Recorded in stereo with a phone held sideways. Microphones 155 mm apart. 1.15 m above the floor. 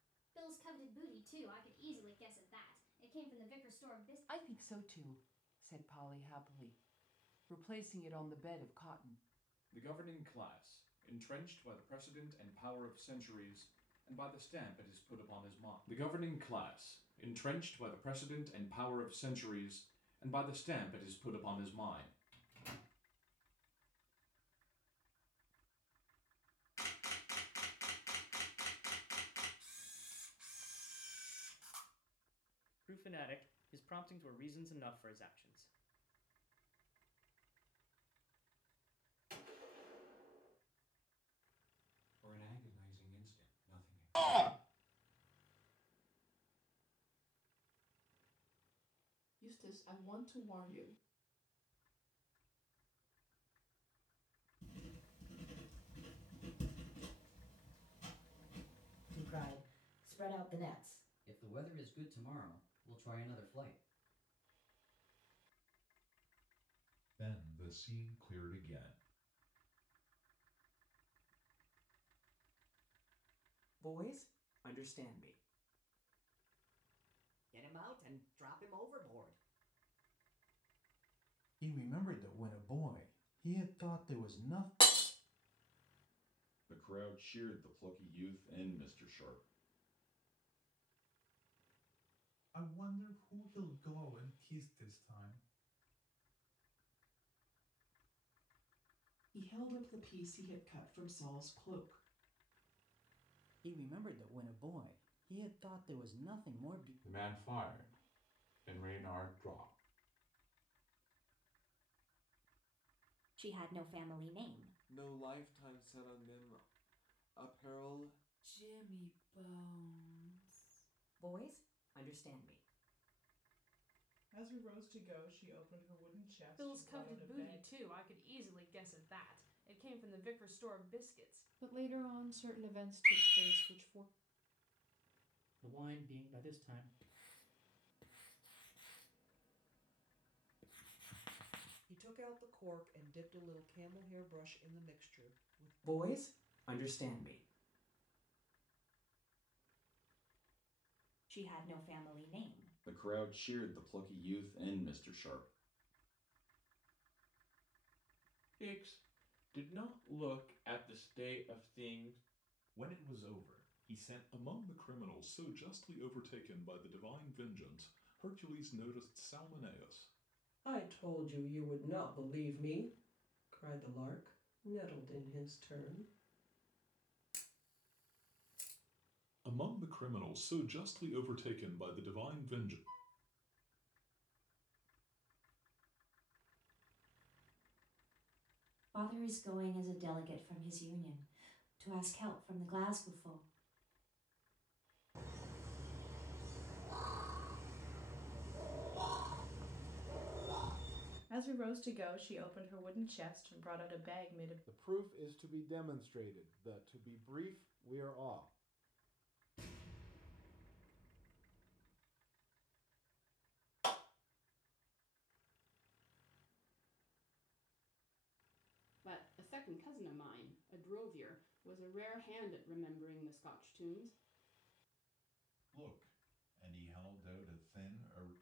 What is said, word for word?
Bill's coveted booty, too. I could easily guess at that. It came from the Vickers store of biscuits. I think so, too, said Polly happily, replacing it on the bed of cotton. The governing class, entrenched by the precedent and power of centuries, and by the stamp it has put upon his mind. The governing class, entrenched by the precedent and power of centuries, and by the stamp it has put upon his mind. Proof fanatic, his promptings were reasons enough for his actions. Or an agonizing instant, nothing else. Oh! Eustace, I want to warn you. He cried, spread out the nets. If the weather is good tomorrow, we'll try another flight. Then the scene cleared again. Boys, understand me. Get him out and drop him overboard. He remembered that when a boy, he had thought there was nothing. The crowd cheered the plucky youth and Mister Sharp. I wonder who he'll go and kiss this time. He held up the piece he had cut from Saul's cloak. He remembered that when a boy, he had thought there was nothing more beautiful. The man fired, and Reynard dropped. She had no family name. No lifetime set on them. Apparel. Jimmy Bones. Boys, understand me. As we rose to go, she opened her wooden chest. Bill's coveted booty, bed. too. I could easily guess at that. It came from the Vickers store of biscuits. But later on, certain events took place which for... The wine being by this time... He took out the cork and dipped a little camel hair brush in the mixture. With... Boys, understand me. She had no family name. The crowd cheered the plucky youth and Mister Sharp. Hicks did not look at the state of things. When it was over, he sent among the criminals so justly overtaken by the divine vengeance, Hercules noticed Salmoneus. I told you you would not believe me, cried the lark, nettled in his turn. Among the criminals so justly overtaken by the divine vengeance. Father is going as a delegate from his union to ask help from the Glasgow folk. As we rose to go, she opened her wooden chest and brought out a bag made of... The proof is to be demonstrated. The, to be brief, we are off. But a second cousin of mine, a drovier, was a rare hand at remembering the Scotch tunes. Look, and he held out a thin... Er-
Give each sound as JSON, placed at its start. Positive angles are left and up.
{"t": 0.3, "sound": "a woman speaking", "side_deg": -10, "distance_m": 1.4}
{"t": 4.3, "sound": "a woman speaking", "side_deg": 10, "distance_m": 0.6}
{"t": 9.7, "sound": "a man speaking", "side_deg": 75, "distance_m": 1.3}
{"t": 15.9, "sound": "a man speaking", "side_deg": 65, "distance_m": 0.8}
{"t": 22.3, "sound": "a microwave", "side_deg": 10, "distance_m": 1.2}
{"t": 26.8, "sound": "a camera shutter", "side_deg": 20, "distance_m": 0.9}
{"t": 29.6, "sound": "a camera shutter", "side_deg": -5, "distance_m": 0.6}
{"t": 32.9, "sound": "a man speaking", "side_deg": 85, "distance_m": 0.5}
{"t": 39.3, "sound": "a gunshot", "side_deg": -80, "distance_m": 1.6}
{"t": 42.2, "sound": "a man speaking", "side_deg": 75, "distance_m": 2.0}
{"t": 44.1, "sound": "a shout", "side_deg": 0, "distance_m": 0.6}
{"t": 49.4, "sound": "a woman speaking", "side_deg": 55, "distance_m": 1.4}
{"t": 54.6, "sound": "writing", "side_deg": 60, "distance_m": 2.5}
{"t": 59.1, "sound": "a man speaking", "side_deg": 70, "distance_m": 2.0}
{"t": 61.3, "sound": "a man speaking", "side_deg": 75, "distance_m": 2.5}
{"t": 67.2, "sound": "a man speaking", "side_deg": 75, "distance_m": 3.0}
{"t": 73.8, "sound": "a woman speaking", "side_deg": 20, "distance_m": 0.7}
{"t": 77.5, "sound": "a man speaking", "side_deg": -60, "distance_m": 0.7}
{"t": 81.6, "sound": "a man speaking", "side_deg": 30, "distance_m": 0.8}
{"t": 84.8, "sound": "breaking glass", "side_deg": 35, "distance_m": 0.7}
{"t": 86.7, "sound": "a man speaking", "side_deg": 70, "distance_m": 2.5}
{"t": 92.5, "sound": "a man speaking", "side_deg": 85, "distance_m": 2.5}
{"t": 99.3, "sound": "a woman speaking", "side_deg": 80, "distance_m": 2.5}
{"t": 103.6, "sound": "a man speaking", "side_deg": -30, "distance_m": 0.5}
{"t": 107.0, "sound": "a man speaking", "side_deg": 85, "distance_m": 2.5}
{"t": 113.4, "sound": "a woman speaking", "side_deg": -35, "distance_m": 0.5}
{"t": 114.9, "sound": "a man speaking", "side_deg": 35, "distance_m": 0.8}
{"t": 118.4, "sound": "a woman speaking", "side_deg": 60, "distance_m": 2.5}
{"t": 121.2, "sound": "a woman speaking", "side_deg": 20, "distance_m": 0.8}
{"t": 124.3, "sound": "a woman speaking", "side_deg": -70, "distance_m": 1.3}
{"t": 126.6, "sound": "a woman speaking", "side_deg": -10, "distance_m": 0.6}
{"t": 131.6, "sound": "a woman speaking", "side_deg": -50, "distance_m": 0.6}
{"t": 133.0, "sound": "a scream", "side_deg": -75, "distance_m": 1.9}
{"t": 135.6, "sound": "a man speaking", "side_deg": -60, "distance_m": 0.9}
{"t": 137.0, "sound": "writing", "side_deg": 30, "distance_m": 0.5}
{"t": 141.9, "sound": "a woman speaking", "side_deg": -65, "distance_m": 0.8}
{"t": 145.8, "sound": "a woman speaking", "side_deg": 25, "distance_m": 1.0}
{"t": 151.3, "sound": "a woman speaking", "side_deg": 45, "distance_m": 1.0}
{"t": 152.9, "sound": "a man speaking", "side_deg": 35, "distance_m": 1.0}
{"t": 158.6, "sound": "a man speaking", "side_deg": 50, "distance_m": 1.2}
{"t": 162.8, "sound": "a man speaking", "side_deg": -55, "distance_m": 0.6}
{"t": 164.3, "sound": "a man speaking", "side_deg": 60, "distance_m": 0.8}
{"t": 170.7, "sound": "a woman speaking", "side_deg": 70, "distance_m": 1.8}
{"t": 177.3, "sound": "a camera shutter", "side_deg": 70, "distance_m": 0.6}
{"t": 179.4, "sound": "a man speaking", "side_deg": -50, "distance_m": 0.8}
{"t": 182.9, "sound": "a flute", "side_deg": -30, "distance_m": 0.9}
{"t": 188.9, "sound": "a woman speaking", "side_deg": -40, "distance_m": 2.0}
{"t": 195.2, "sound": "laughter", "side_deg": -15, "distance_m": 0.5}
{"t": 201.3, "sound": "a woman speaking", "side_deg": -10, "distance_m": 0.9}
{"t": 204.7, "sound": "a man speaking", "side_deg": -35, "distance_m": 0.5}
{"t": 209.6, "sound": "an explosion", "side_deg": 70, "distance_m": 1.1}
{"t": 213.8, "sound": "a clap", "side_deg": 85, "distance_m": 2.5}
{"t": 219.0, "sound": "a woman speaking", "side_deg": 50, "distance_m": 0.7}
{"t": 225.7, "sound": "a man speaking", "side_deg": -35, "distance_m": 2.0}